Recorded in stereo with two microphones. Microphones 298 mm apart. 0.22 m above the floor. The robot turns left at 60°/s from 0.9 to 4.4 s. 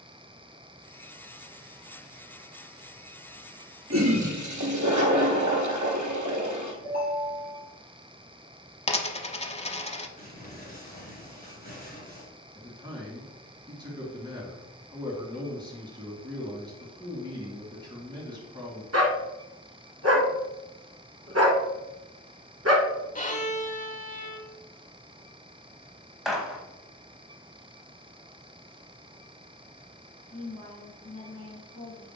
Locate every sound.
3.9 s a toilet flushing: 65° right, 1.2 m; by 6.7 s 95° right, 1.2 m
6.8 s a ringtone: 65° left (ahead or behind), 3.5 m
8.9 s a dropped coin: 20° left (ahead or behind), 0.7 m
10.2 s crumpling: 30° left (ahead or behind), 3 m
12.6 s a man speaking: 15° right (ahead or behind), 2.5 m
18.9 s a dog barking: 55° right (ahead or behind), 1.0 m
23.1 s a violin: 25° left (ahead or behind), 0.9 m
26.2 s a gunshot: centre (ahead or behind), 1.2 m
30.3 s a woman speaking: 65° left (ahead or behind), 3 m